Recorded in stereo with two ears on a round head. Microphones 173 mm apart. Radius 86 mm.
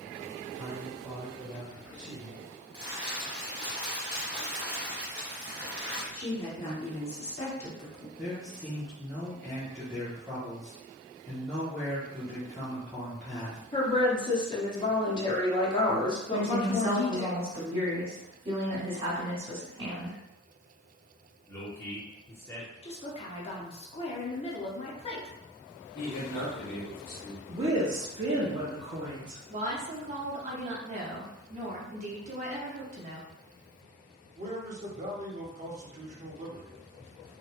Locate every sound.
0.5 s a man speaking: 10° right (ahead or behind), 1.1 m
2.7 s crumpling: 10° right (ahead or behind), 1.7 m
6.1 s a woman speaking: 35° left (ahead or behind), 1.0 m
8.2 s a man speaking: centre (ahead or behind), 0.9 m
13.7 s a woman speaking: 25° left (ahead or behind), 0.8 m
16.3 s a woman speaking: 30° right (ahead or behind), 1.4 m
21.5 s a man speaking: 15° left (ahead or behind), 1.0 m
22.8 s a woman speaking: 30° left (ahead or behind), 0.7 m
25.9 s a man speaking: 50° left (ahead or behind), 1.1 m
27.5 s a woman speaking: 25° right (ahead or behind), 0.7 m
29.5 s a woman speaking: 35° right (ahead or behind), 0.9 m
34.4 s a man speaking: 40° right (ahead or behind), 1.0 m